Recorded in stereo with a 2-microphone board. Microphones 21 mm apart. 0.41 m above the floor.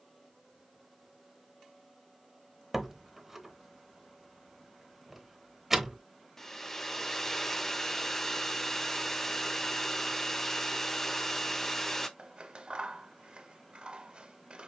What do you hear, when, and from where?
2.7 s a door slam: 10° right (ahead or behind), 0.8 m
6.4 s a hair dryer: 20° left (ahead or behind), 0.5 m
12.2 s scissors: 55° right (ahead or behind), 0.8 m